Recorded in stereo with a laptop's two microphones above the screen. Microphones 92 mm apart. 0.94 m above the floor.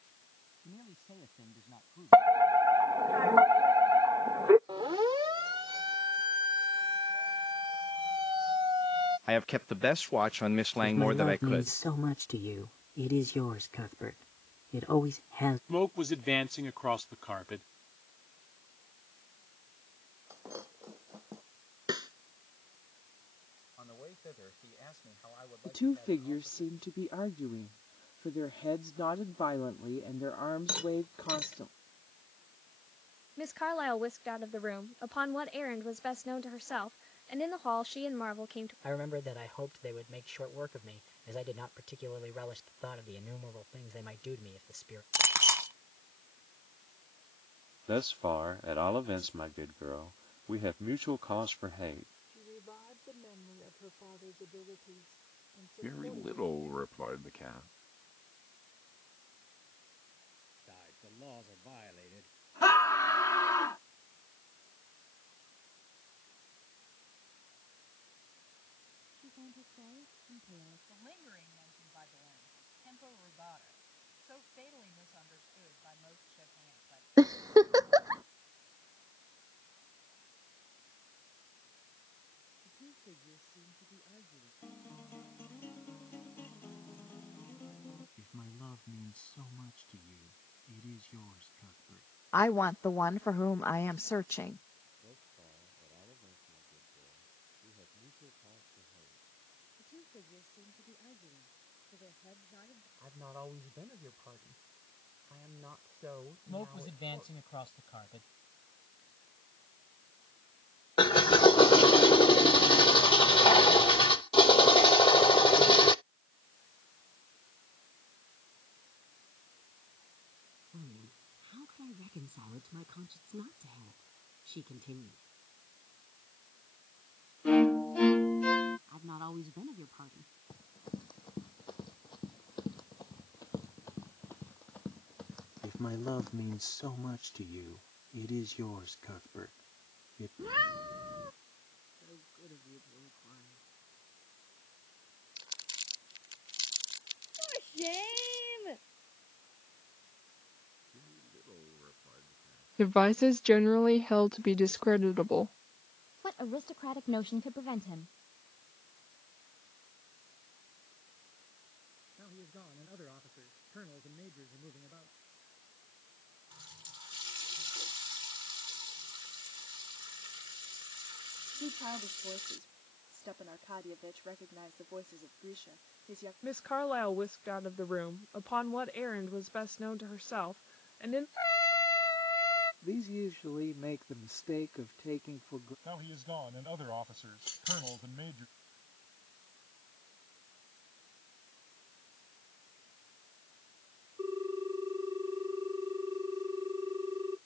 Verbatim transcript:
To merely say a thing does not prove it. I have kept the best watch on Miss Langmore that I could. My life means so much to you. It is yours, Cuthbert. It always has. Smoke was advancing across the carpet. On the way thither, he asked me how I would like the two figures seemed to be arguing, for their heads nodded violently and their arms waved constantly. Miss Carlyle whisked out of the room, upon what errand was best known to herself, and in the hall she and Marvel came to... I remembered that I hoped they would make short work of me, as I did not particularly relish the thought of the innumerable things they might do to me if the spirit... Thus far, at all events, my good girl, we have mutual cause for hate. She revived the memory of her father's abilities. And very little, replied the cat. Besides, the laws are violated. Ha! She found her quiet and pale. The lingering mentioned by Glenn, tempo rubato, so fatally misunderstood by most Chopin players. The two figures seem to be arguing. If my love means so much to you, it is yours, Cuthbert. I want the one for whom I am searching. Thus far, at all events, my good girl, we have mutual cause for hate. The two figures seem to be arguing, for their heads nodded. I've not always been of your party. I am not so. Smoke was advancing across the carpet. Only, how could I reconcile it to my conscience not to have? She continued. I've not always been of your party. If my love means so much to you, it is yours, Cuthbert. If... So good of you to inquire. For shame! Devices generally held to be discreditable. What aristocratic notion could prevent him? Now he is gone, and other officers, colonels and majors are moving about. Two childish voices. Stepan Arkadyevitch recognized the voices of Grisha, his young... Miss Carlyle whisked out of the room, upon what errand was best known to herself, and in... These usually make the mistake of taking for granted. Now he is gone, and other officers, colonels and majors...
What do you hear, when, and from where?
0.6 s a man speaking: 60° left (ahead or behind)
2.1 s a fire alarm: 45° right (ahead or behind)
4.7 s a siren: 70° right (ahead or behind); by 9.2 s 80° right
9.3 s a man speaking: centre (ahead or behind)
10.8 s a man speaking: 30° left (ahead or behind)
15.7 s a man speaking: 5° left (ahead or behind)
20.3 s breaking glass: 30° right (ahead or behind)
21.9 s a snare drum: 55° right (ahead or behind)
23.8 s a man speaking: 45° left (ahead or behind)
25.6 s a woman speaking: 70° left (ahead or behind)
30.7 s a rattle: 15° right (ahead or behind)
33.4 s a woman speaking: centre (ahead or behind)
38.8 s a man speaking: centre (ahead or behind)
45.1 s a clink: 30° right (ahead or behind)
47.9 s a man speaking: 70° right (ahead or behind)
52.3 s a woman speaking: 15° left (ahead or behind)
55.8 s a man speaking: 15° left (ahead or behind)
60.7 s a man speaking: 5° right (ahead or behind)
62.6 s a scream: 40° left (ahead or behind)
69.2 s a woman speaking: 70° right (ahead or behind)
70.9 s a woman speaking: 10° right (ahead or behind)
77.2 s a giggle: 45° right (ahead or behind)
82.7 s a woman speaking: 30° left (ahead or behind)
84.6 s a guitar: 25° left (ahead or behind)
88.2 s a man speaking: 15° left (ahead or behind)
92.3 s a woman speaking: 30° left (ahead or behind)
95.0 s a man speaking: 60° right (ahead or behind)
99.8 s a woman speaking: 40° left (ahead or behind)
103.0 s a woman speaking: 25° right (ahead or behind)
106.5 s a man speaking: 85° left
111.0 s a drill: 80° left
120.7 s a woman speaking: 80° right
127.5 s a violin: 15° left (ahead or behind)
128.9 s a woman speaking: 85° right
130.5 s running footsteps: 70° left (ahead or behind); by 136.6 s 5° right (ahead or behind)
135.6 s a man speaking: 50° left (ahead or behind)
140.4 s a cat meowing: 65° right (ahead or behind)
141.9 s a man speaking: 40° left (ahead or behind)
145.4 s crumpling: 80° right
147.4 s a shout: 25° left (ahead or behind)
150.9 s a man speaking: 30° right (ahead or behind)
152.8 s a woman speaking: 10° left (ahead or behind)
156.2 s a woman speaking: 65° left (ahead or behind)
162.2 s a man speaking: centre (ahead or behind)
166.5 s a running tap: 75° right (ahead or behind)
171.6 s a woman speaking: 70° right (ahead or behind)
176.4 s a woman speaking: 15° left (ahead or behind)
181.4 s a trumpet: 50° left (ahead or behind)
182.8 s a man speaking: 35° left (ahead or behind)
185.8 s a man speaking: 70° right (ahead or behind)
187.5 s keys jangling: 80° left
194.2 s a ringtone: 45° right (ahead or behind)